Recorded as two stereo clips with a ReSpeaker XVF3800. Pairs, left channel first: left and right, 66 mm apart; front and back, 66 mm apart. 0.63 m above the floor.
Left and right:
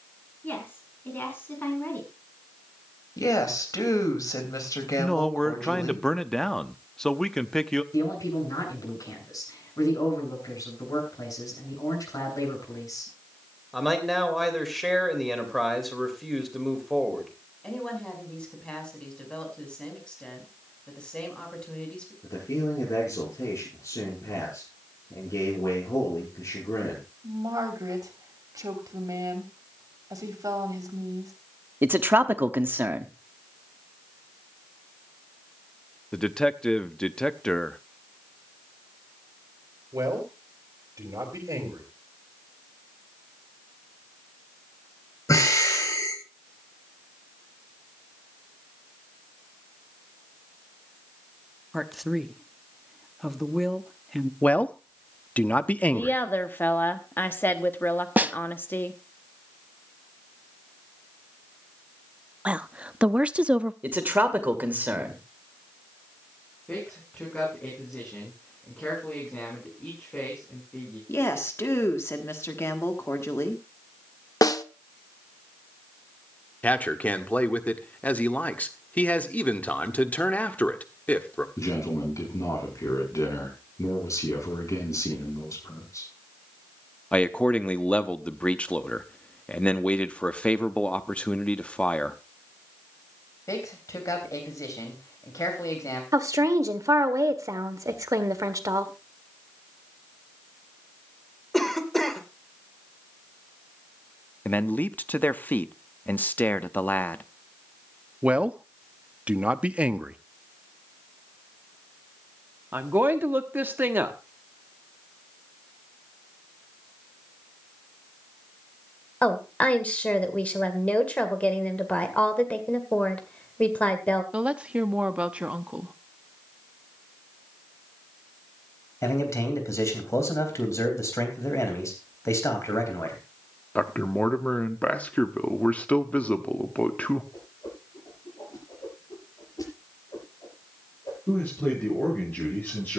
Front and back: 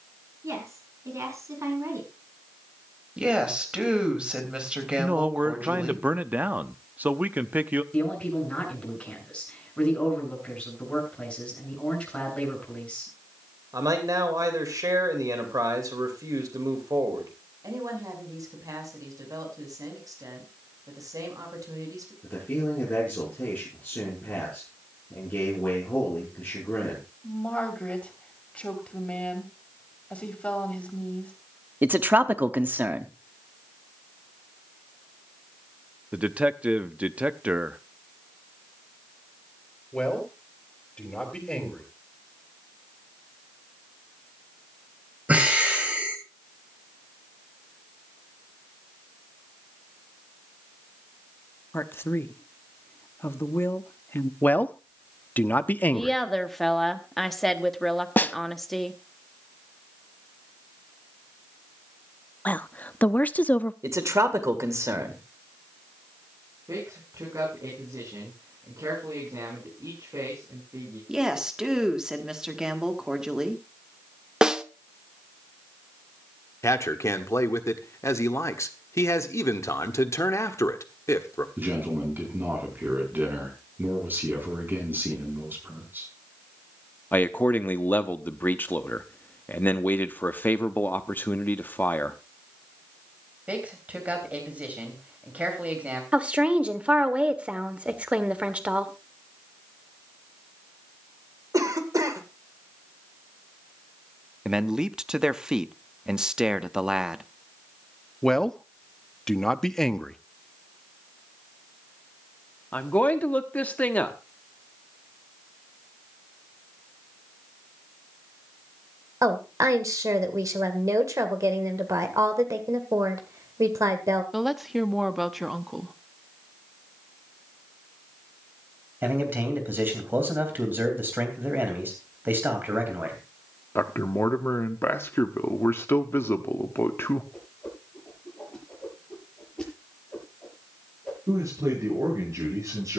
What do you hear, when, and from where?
0.4 s a woman speaking: 145° left, 6 m; by 2.1 s 140° left, 5 m
3.2 s a woman speaking: 105° left, 3.5 m
5.0 s a man speaking: 160° left, 0.7 m
7.9 s a man speaking: 70° left, 8 m
13.7 s a man speaking: straight behind, 2.5 m
17.6 s a woman speaking: 165° left, 6 m
22.2 s a man speaking: 65° left, 6.5 m
27.2 s a woman speaking: 70° right, 3 m
31.8 s a man speaking: 135° right, 0.9 m
36.1 s a man speaking: 150° left, 0.6 m
39.9 s a man speaking: 75° right, 3 m
45.3 s breathing: 110° left, 3.5 m
51.7 s a man speaking: straight ahead, 1.0 m
54.4 s a man speaking: 40° left, 0.6 m
55.9 s a woman speaking: 80° left, 1.2 m
58.2 s a snare drum: 45° right, 0.6 m
62.5 s a woman speaking: 35° right, 0.6 m
63.8 s a man speaking: 150° right, 2 m
66.7 s a man speaking: 155° left, 6.5 m
71.1 s a woman speaking: 105° left, 1.6 m
74.4 s a snare drum: 100° left, 0.7 m
76.6 s a man speaking: 25° left, 1.2 m
81.6 s a man speaking: 120° left, 5.5 m
87.1 s a man speaking: 30° left, 0.7 m
93.5 s a man speaking: 115° left, 3.5 m
96.1 s a woman speaking: 115° right, 1.6 m
101.5 s a cough: 175° left, 2 m
104.5 s a man speaking: 110° left, 0.6 m
108.2 s a man speaking: 70° right, 0.5 m
112.7 s a woman speaking: 55° right, 1.2 m
119.2 s a woman speaking: 155° left, 2 m
124.3 s a woman speaking: 100° right, 0.8 m
129.0 s a man speaking: 125° left, 3 m
133.8 s a man speaking: 30° left, 0.9 m
137.3 s a whoosh: 75° left, 7 m
141.3 s a man speaking: 150° left, 9 m